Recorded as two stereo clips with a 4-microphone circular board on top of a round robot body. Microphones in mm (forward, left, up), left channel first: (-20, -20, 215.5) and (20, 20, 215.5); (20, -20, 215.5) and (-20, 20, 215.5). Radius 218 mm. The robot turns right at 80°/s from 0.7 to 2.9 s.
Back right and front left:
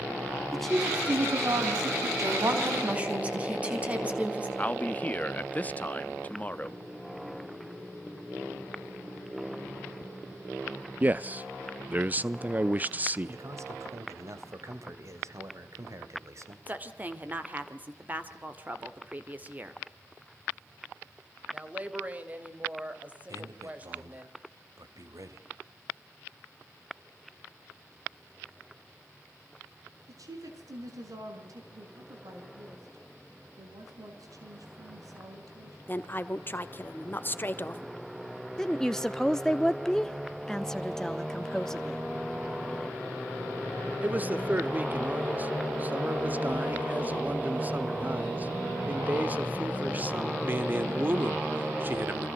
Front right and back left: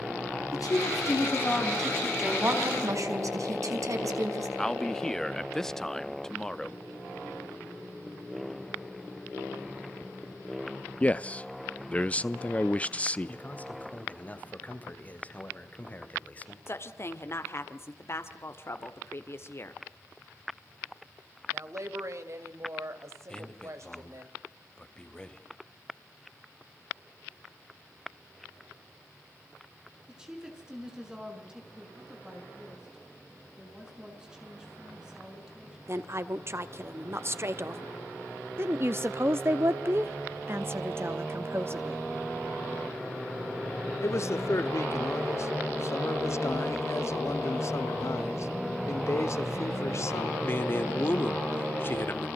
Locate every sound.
0.5 s a woman speaking: 50° right, 6 m; by 2.1 s 60° left, 6 m
2.2 s a woman speaking: 55° left, 5 m; by 4.5 s 110° left, 5 m
4.6 s a man speaking: 120° right, 1.4 m
11.0 s a man speaking: 5° left, 0.9 m
13.3 s a man speaking: 20° left, 3 m
16.7 s a woman speaking: 10° right, 2.5 m
21.5 s a woman speaking: 105° left, 3.5 m
23.3 s a man speaking: 30° left, 3 m
30.1 s a woman speaking: 55° left, 6.5 m
35.9 s a woman speaking: 175° left, 1.9 m
38.6 s a woman speaking: 150° left, 1.4 m
44.0 s a man speaking: 15° right, 1.7 m
50.4 s a man speaking: straight ahead, 2.5 m